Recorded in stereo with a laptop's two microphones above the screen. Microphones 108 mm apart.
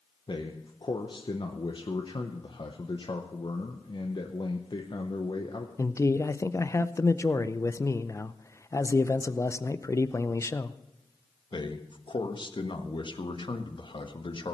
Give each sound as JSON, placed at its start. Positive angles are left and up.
{"t": 0.3, "sound": "a man speaking", "side_deg": 45, "distance_m": 0.9}
{"t": 5.8, "sound": "a man speaking", "side_deg": 25, "distance_m": 0.6}
{"t": 11.5, "sound": "a man speaking", "side_deg": 45, "distance_m": 1.4}